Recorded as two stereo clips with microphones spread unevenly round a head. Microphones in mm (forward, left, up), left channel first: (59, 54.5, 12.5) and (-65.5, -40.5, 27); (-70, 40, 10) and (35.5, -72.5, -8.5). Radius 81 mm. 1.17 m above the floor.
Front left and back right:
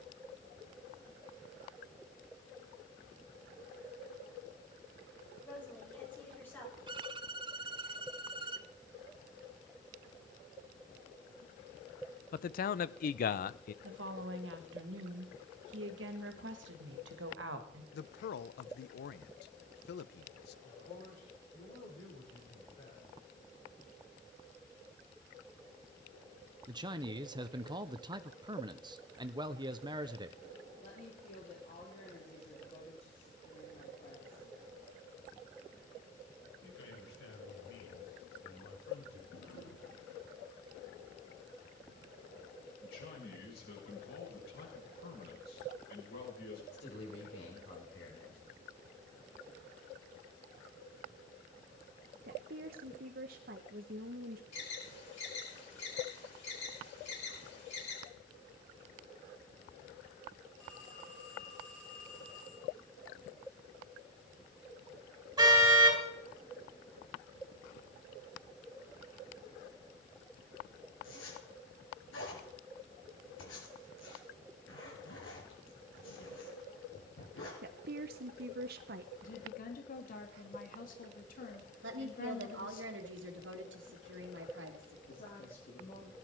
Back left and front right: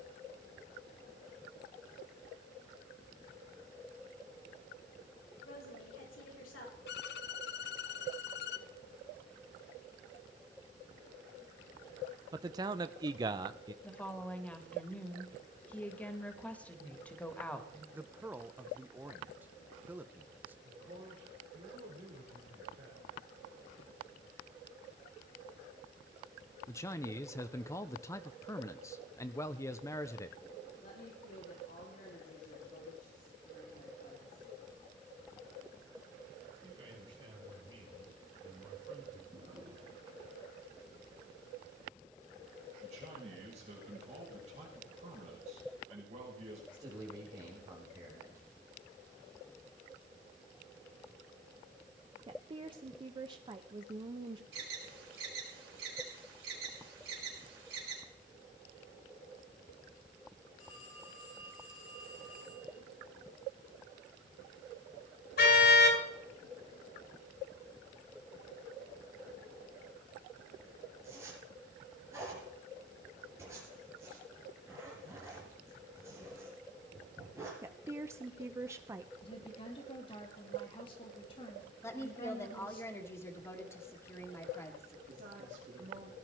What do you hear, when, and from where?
5.5 s a woman speaking: 115° left, 5.5 m
6.9 s a violin: 155° left, 0.6 m
12.3 s a man speaking: 15° left, 0.5 m
13.8 s a woman speaking: 145° right, 1.7 m
17.9 s a man speaking: 30° left, 0.5 m
20.6 s a man speaking: 5° right, 5 m
26.7 s a man speaking: 165° right, 0.6 m
30.8 s a woman speaking: 85° left, 3 m
36.6 s a man speaking: 20° left, 5.5 m
39.3 s a drawer: 15° left, 3.5 m
42.8 s a man speaking: 5° left, 7 m
46.7 s a man speaking: 25° left, 7.5 m
52.3 s a woman speaking: 105° right, 0.9 m
54.5 s an alarm: 10° right, 5.5 m
60.6 s a phone ringing: 120° left, 7 m
65.4 s a car horn: 150° left, 3 m
71.0 s a zipper: 30° left, 5.5 m
77.6 s a woman speaking: 115° right, 0.7 m
79.2 s a woman speaking: 70° left, 2.5 m
81.8 s a woman speaking: 150° right, 1.5 m
85.1 s a woman speaking: straight ahead, 3 m